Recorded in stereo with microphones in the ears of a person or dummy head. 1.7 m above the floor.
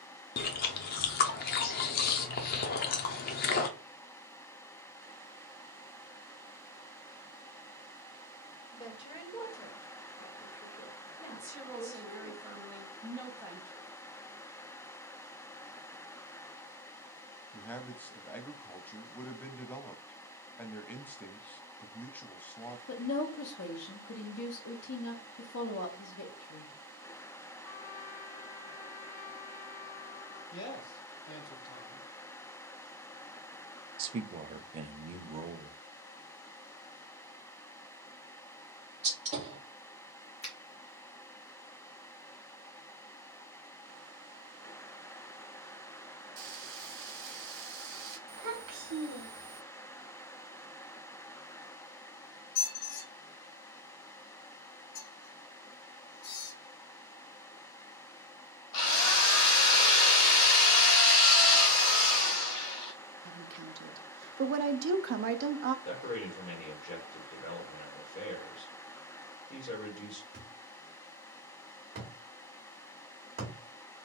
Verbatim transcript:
Venture in water. Yes, you're also very friendly. No thank you. The habits of agriculture would have been developed, and their instincts of mutual slaughter. But no persuasion could induce Utinga to follow up his victory. Yes, answered Tom. Sweetwater in a new role. Puppy. But when I do come, I don't... Separated from any objective development of affairs, these are reduced...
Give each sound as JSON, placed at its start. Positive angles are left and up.
{"t": 0.4, "sound": "chewing", "side_deg": 50, "distance_m": 0.6}
{"t": 8.7, "sound": "a woman speaking", "side_deg": 25, "distance_m": 1.3}
{"t": 11.3, "sound": "a woman speaking", "side_deg": -10, "distance_m": 1.4}
{"t": 17.5, "sound": "a man speaking", "side_deg": 10, "distance_m": 0.6}
{"t": 22.9, "sound": "a woman speaking", "side_deg": 70, "distance_m": 0.8}
{"t": 27.6, "sound": "a trumpet", "side_deg": 60, "distance_m": 1.0}
{"t": 30.5, "sound": "a man speaking", "side_deg": 60, "distance_m": 0.9}
{"t": 34.0, "sound": "a man speaking", "side_deg": -35, "distance_m": 0.5}
{"t": 39.0, "sound": "a gunshot", "side_deg": -30, "distance_m": 1.4}
{"t": 40.4, "sound": "a finger snap", "side_deg": 30, "distance_m": 1.0}
{"t": 46.4, "sound": "frying", "side_deg": -75, "distance_m": 1.5}
{"t": 48.3, "sound": "a child speaking", "side_deg": -65, "distance_m": 1.6}
{"t": 52.5, "sound": "a squeak", "side_deg": 60, "distance_m": 2.0}
{"t": 58.7, "sound": "a drill", "side_deg": 65, "distance_m": 1.9}
{"t": 63.2, "sound": "a woman speaking", "side_deg": -55, "distance_m": 0.5}
{"t": 65.8, "sound": "a man speaking", "side_deg": 50, "distance_m": 1.5}
{"t": 70.3, "sound": "a thud", "side_deg": -40, "distance_m": 1.9}